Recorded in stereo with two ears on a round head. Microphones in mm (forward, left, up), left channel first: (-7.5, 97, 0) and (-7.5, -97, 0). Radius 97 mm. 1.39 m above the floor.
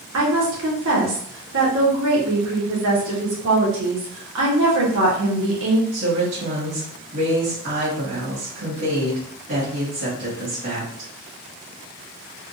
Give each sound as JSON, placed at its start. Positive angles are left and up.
{"t": 0.1, "sound": "a woman speaking", "side_deg": -60, "distance_m": 1.4}
{"t": 5.9, "sound": "a woman speaking", "side_deg": -60, "distance_m": 1.7}